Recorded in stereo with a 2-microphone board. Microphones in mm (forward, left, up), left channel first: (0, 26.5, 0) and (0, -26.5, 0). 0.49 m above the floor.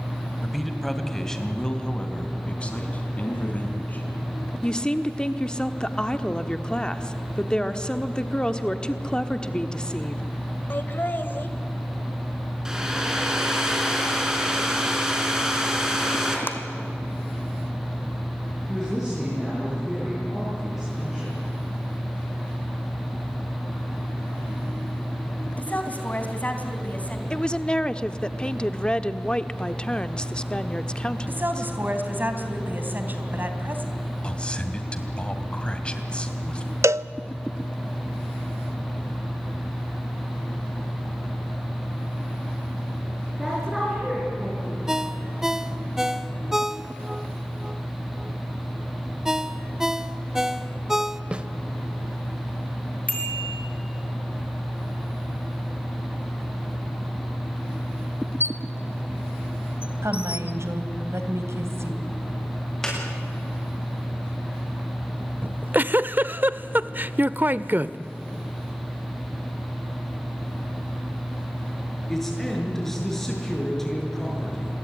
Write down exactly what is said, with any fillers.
Repeated provocation will, however, excite and revenge. You seem to think yourself the idol of your class, but there are some of the girls who are too clever to be deceived. I agree. Who's listening now with very obvious emotion? The Selvis forest was absolutely essential. It was a narrative that painted red and white by turns the Spaniard's countenance. The Selvis forest was absolutely essential, but at present... I'll send it to Bob Cratchit's. That's not true. Come, my angel, let me kiss you. You're quite good. Its end is the security of property.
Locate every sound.
0.4 s a man speaking: 5° right (ahead or behind), 2.5 m; by 4.0 s 30° left (ahead or behind), 5 m
4.6 s a woman speaking: 15° left (ahead or behind), 1.3 m
10.7 s laughter: 40° left (ahead or behind), 2.0 m
12.7 s a hair dryer: 10° right (ahead or behind), 4.5 m
16.5 s a clap: 45° left (ahead or behind), 1.8 m
18.7 s a woman speaking: 5° right (ahead or behind), 9 m
25.6 s a woman speaking: 30° left (ahead or behind), 3 m
27.3 s a woman speaking: 20° left (ahead or behind), 0.9 m
31.3 s a woman speaking: 40° right (ahead or behind), 3 m
34.2 s a man speaking: 20° left (ahead or behind), 2.5 m
36.8 s a cowbell: 70° right (ahead or behind), 0.5 m
43.4 s a woman speaking: 10° right (ahead or behind), 7 m
44.9 s a ringtone: 10° right (ahead or behind), 0.8 m
51.3 s a snare drum: 20° right (ahead or behind), 1.0 m
53.1 s a bicycle bell: 30° left (ahead or behind), 6 m
58.4 s a squeak: 50° left (ahead or behind), 0.6 m
60.0 s a woman speaking: 65° right (ahead or behind), 3 m
62.8 s a squeak: 10° left (ahead or behind), 8 m
65.4 s a giggle: 40° right (ahead or behind), 0.6 m
72.1 s a man speaking: 5° left (ahead or behind), 7.5 m